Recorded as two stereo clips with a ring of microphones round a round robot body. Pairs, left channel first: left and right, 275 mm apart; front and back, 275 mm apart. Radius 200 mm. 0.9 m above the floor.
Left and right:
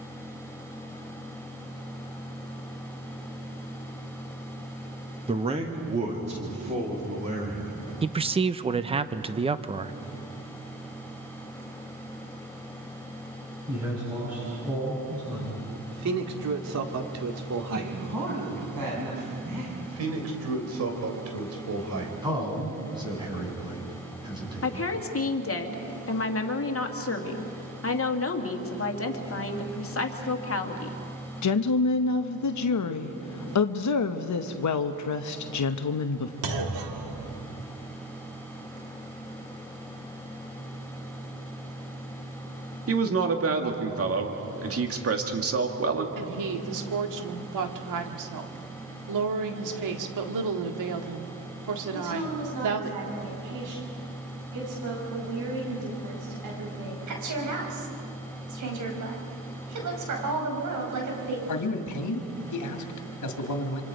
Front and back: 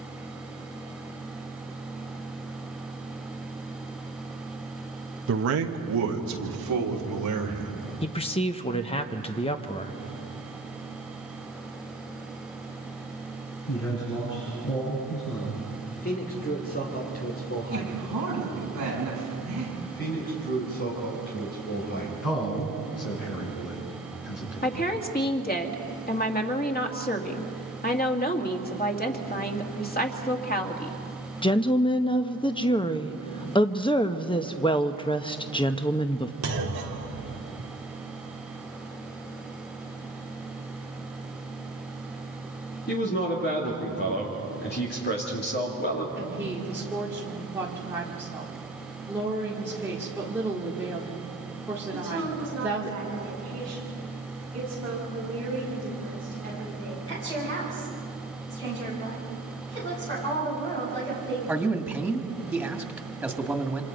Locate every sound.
5.3 s a man speaking: 155° right, 1.0 m; by 7.7 s 160° right, 4.5 m
8.0 s a man speaking: 45° right, 0.8 m
13.7 s a man speaking: 15° right, 9.5 m
15.9 s a man speaking: 70° right, 2 m
17.7 s a man speaking: 135° right, 8 m
19.8 s a man speaking: 65° right, 3.5 m
22.2 s a man speaking: 15° right, 7 m
24.6 s a woman speaking: 55° left, 2 m
31.4 s a woman speaking: 75° left, 0.8 m
36.4 s a clunk: 130° right, 1.2 m
42.9 s a man speaking: 60° right, 2.5 m
46.2 s a woman speaking: 95° right, 1.8 m
51.9 s a woman speaking: 110° right, 7.5 m
57.1 s a woman speaking: 80° right, 5.5 m
61.5 s a man speaking: 95° left, 1.9 m